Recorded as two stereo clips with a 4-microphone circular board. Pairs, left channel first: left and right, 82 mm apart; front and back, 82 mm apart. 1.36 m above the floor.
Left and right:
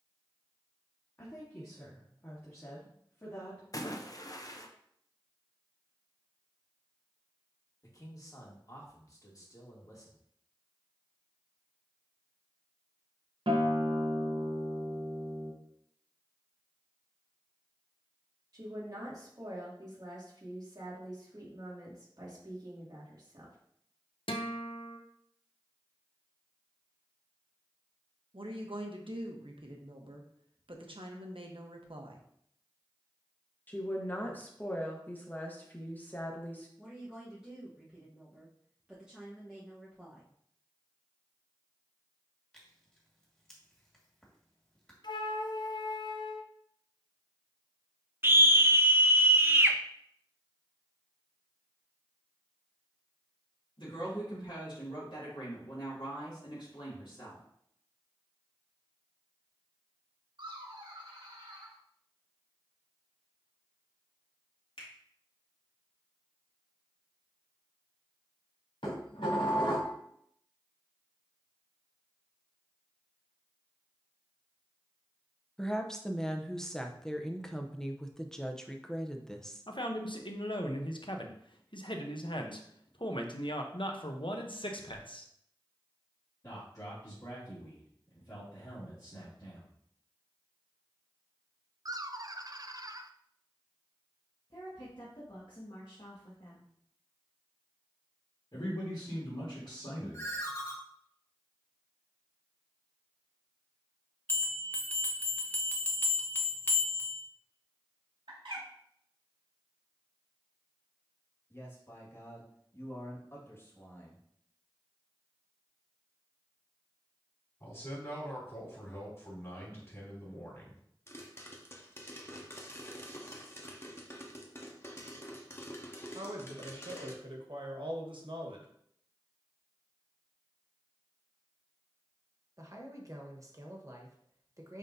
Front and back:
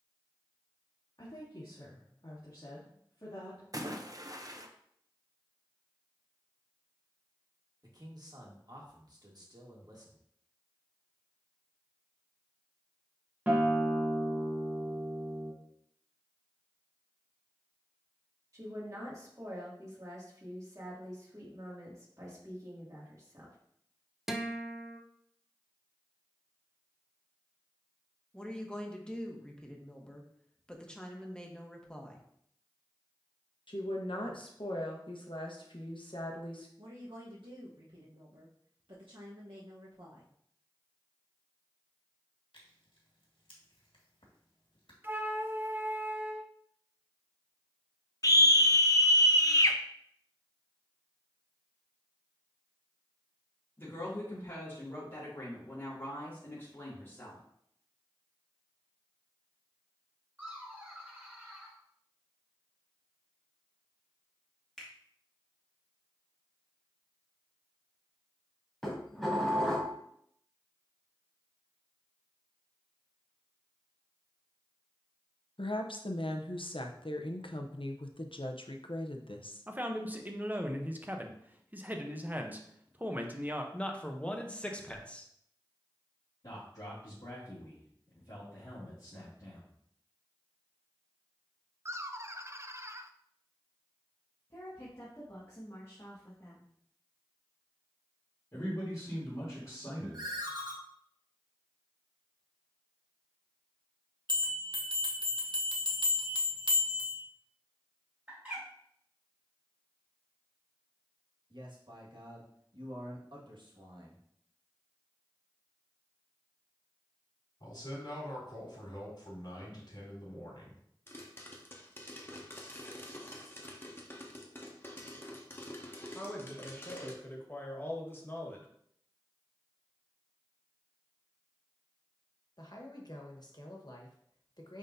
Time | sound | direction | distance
1.2 | a woman speaking | 30° left | 2 m
3.7 | a splash | 135° left | 0.7 m
7.8 | a man speaking | 140° left | 1.7 m
13.5 | a guitar | 110° right | 1.2 m
18.5 | a woman speaking | 130° right | 2.5 m
24.3 | a guitar | 95° left | 0.6 m
28.3 | a woman speaking | 80° right | 1.1 m
33.7 | a woman speaking | 20° left | 1.3 m
36.8 | a woman speaking | 170° right | 1.1 m
42.5 | tearing paper | 10° left | 2.0 m
45.0 | a flute | 115° left | 0.6 m
48.2 | a scream | 30° right | 0.6 m
53.8 | a woman speaking | 65° left | 3 m
60.4 | laughter | 110° right | 3 m
64.8 | a finger snap | 85° left | 2.5 m
68.8 | dishes clattering | 85° left | 3 m
75.6 | a woman speaking | 5° left | 0.7 m
79.7 | a man speaking | 110° left | 0.8 m
83.7 | a man speaking | 75° left | 0.9 m
86.4 | a man speaking | 40° left | 2.5 m
91.8 | laughter | 130° right | 0.6 m
94.5 | a woman speaking | 55° left | 1.8 m
98.5 | a man speaking | 55° left | 3.5 m
100.1 | a ringtone | 145° left | 1.2 m
104.3 | a bell | 155° left | 1.1 m
108.3 | a bird | 110° right | 3 m
111.5 | a man speaking | 150° left | 1.9 m
117.6 | a man speaking | 35° left | 4 m
121.1 | a pop | 45° left | 0.9 m
126.2 | a man speaking | 65° right | 1.4 m
132.6 | a man speaking | 35° right | 1.3 m